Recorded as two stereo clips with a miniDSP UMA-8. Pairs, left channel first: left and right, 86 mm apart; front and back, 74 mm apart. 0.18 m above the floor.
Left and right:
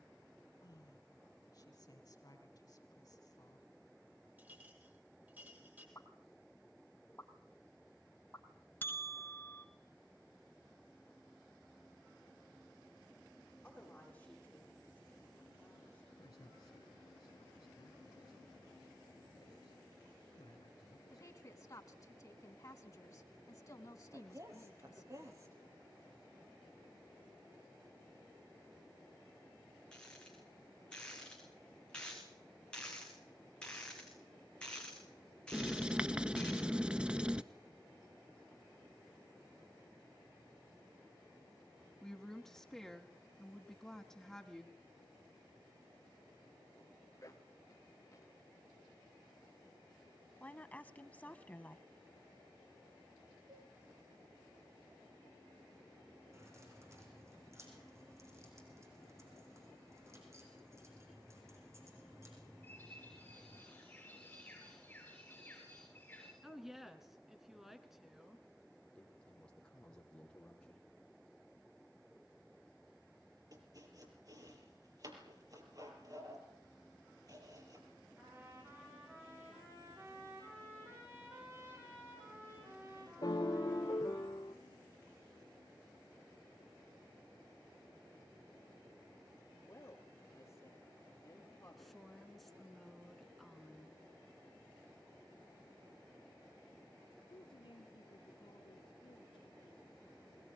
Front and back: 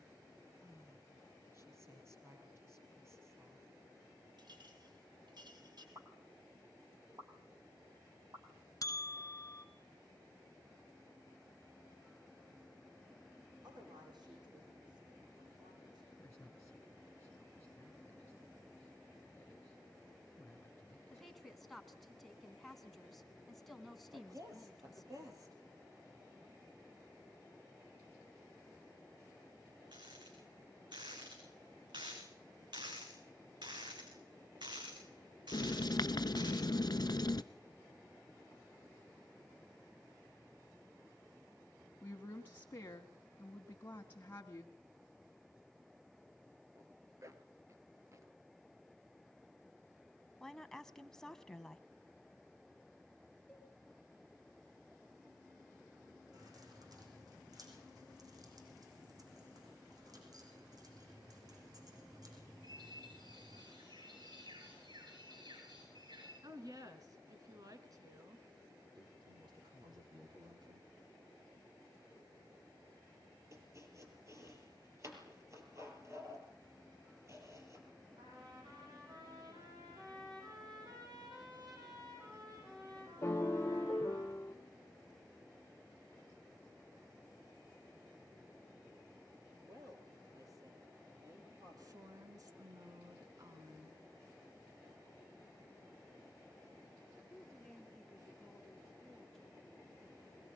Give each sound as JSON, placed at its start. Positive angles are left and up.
{"t": 0.6, "sound": "a woman speaking", "azimuth_deg": 130, "distance_m": 5.0}
{"t": 4.4, "sound": "a clink", "azimuth_deg": -160, "distance_m": 3.0}
{"t": 6.0, "sound": "a pop", "azimuth_deg": 150, "distance_m": 3.0}
{"t": 8.8, "sound": "a bell", "azimuth_deg": 25, "distance_m": 1.2}
{"t": 13.6, "sound": "a woman speaking", "azimuth_deg": 165, "distance_m": 9.5}
{"t": 16.2, "sound": "a man speaking", "azimuth_deg": 65, "distance_m": 2.5}
{"t": 21.1, "sound": "a woman speaking", "azimuth_deg": 85, "distance_m": 1.7}
{"t": 24.1, "sound": "a woman speaking", "azimuth_deg": -140, "distance_m": 5.0}
{"t": 29.9, "sound": "a rattle", "azimuth_deg": 170, "distance_m": 6.0}
{"t": 35.5, "sound": "writing", "azimuth_deg": -15, "distance_m": 0.8}
{"t": 42.0, "sound": "a woman speaking", "azimuth_deg": 10, "distance_m": 1.3}
{"t": 46.8, "sound": "a zipper", "azimuth_deg": 135, "distance_m": 1.7}
{"t": 50.4, "sound": "a woman speaking", "azimuth_deg": 70, "distance_m": 1.0}
{"t": 53.5, "sound": "a cowbell", "azimuth_deg": -75, "distance_m": 4.0}
{"t": 56.3, "sound": "keys jangling", "azimuth_deg": -145, "distance_m": 5.5}
{"t": 62.6, "sound": "a bird", "azimuth_deg": 160, "distance_m": 9.0}
{"t": 66.4, "sound": "a woman speaking", "azimuth_deg": -175, "distance_m": 2.5}
{"t": 69.0, "sound": "a man speaking", "azimuth_deg": 170, "distance_m": 7.5}
{"t": 73.5, "sound": "chopping", "azimuth_deg": -135, "distance_m": 4.5}
{"t": 78.2, "sound": "a trumpet", "azimuth_deg": -150, "distance_m": 9.5}
{"t": 83.2, "sound": "a piano", "azimuth_deg": 55, "distance_m": 1.7}
{"t": 89.6, "sound": "a woman speaking", "azimuth_deg": 145, "distance_m": 5.5}
{"t": 91.8, "sound": "a woman speaking", "azimuth_deg": 180, "distance_m": 2.5}
{"t": 97.3, "sound": "a woman speaking", "azimuth_deg": 85, "distance_m": 3.5}